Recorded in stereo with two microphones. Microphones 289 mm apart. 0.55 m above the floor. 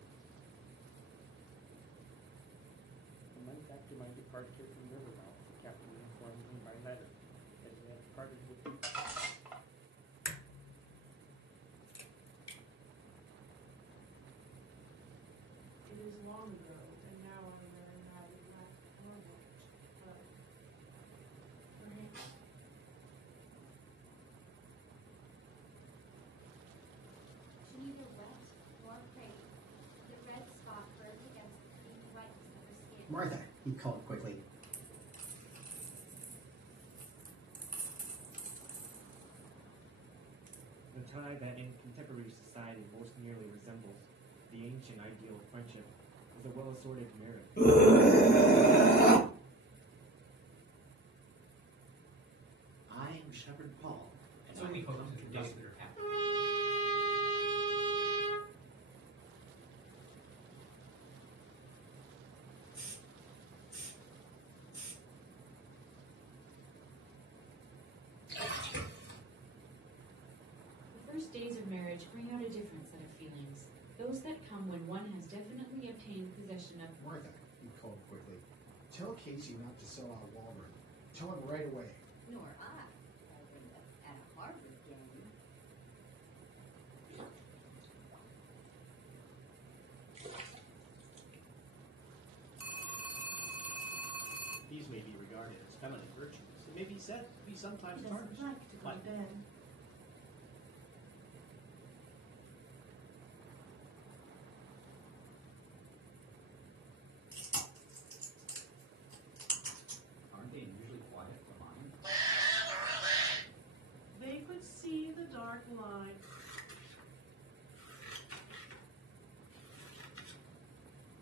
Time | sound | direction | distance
3.4 | a man speaking | 10° left (ahead or behind) | 0.6 m
8.7 | crumpling | 5° right (ahead or behind) | 0.8 m
10.2 | a crack | 65° left (ahead or behind) | 0.6 m
15.9 | a woman speaking | 35° right (ahead or behind) | 2 m
22.1 | a snare drum | 30° right (ahead or behind) | 2 m
27.6 | a woman speaking | 30° left (ahead or behind) | 1.4 m
33.1 | a man speaking | 5° right (ahead or behind) | 0.9 m
34.6 | a dropped coin | 30° right (ahead or behind) | 0.6 m
40.9 | a man speaking | 20° right (ahead or behind) | 0.6 m
47.6 | a scream | 35° left (ahead or behind) | 1.0 m
52.9 | a man speaking | 40° right (ahead or behind) | 0.9 m
54.5 | a man speaking | 25° right (ahead or behind) | 1.8 m
56.0 | a trumpet | 25° left (ahead or behind) | 1.2 m
62.7 | a hiss | 65° right (ahead or behind) | 1.5 m
68.3 | a splash | 35° left (ahead or behind) | 0.8 m
70.9 | a woman speaking | 25° right (ahead or behind) | 1.8 m
77.0 | a man speaking | 35° left (ahead or behind) | 1.3 m
82.2 | a woman speaking | 25° left (ahead or behind) | 0.9 m
87.1 | a splash | 20° right (ahead or behind) | 0.7 m
92.6 | a phone ringing | 5° right (ahead or behind) | 0.5 m
94.7 | a man speaking | 25° left (ahead or behind) | 0.6 m
98.0 | a woman speaking | 50° right (ahead or behind) | 1.2 m
107.3 | chewing | 50° right (ahead or behind) | 2.0 m
110.3 | a man speaking | 40° right (ahead or behind) | 1.3 m
112.0 | a shout | 10° right (ahead or behind) | 0.8 m
114.1 | a woman speaking | 60° right (ahead or behind) | 1.6 m
116.2 | scissors | 50° left (ahead or behind) | 0.7 m